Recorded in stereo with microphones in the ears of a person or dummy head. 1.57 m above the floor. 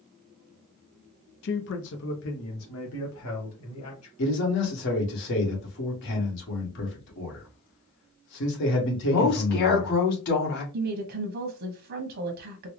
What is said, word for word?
Two principal opinions may be upheld in the actual... It is unnecessary to say that the four cannons were in perfect order. Since they had been taken Most from the scarecrows don't... He made a convulsive frontal attack of...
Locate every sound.
1.4 s a man speaking: 55° left (ahead or behind), 0.6 m; by 4.1 s 75° left (ahead or behind), 2 m
4.2 s a man speaking: 60° left (ahead or behind), 1.8 m
9.1 s a woman speaking: 50° left (ahead or behind), 2 m
10.7 s a woman speaking: 55° right (ahead or behind), 0.9 m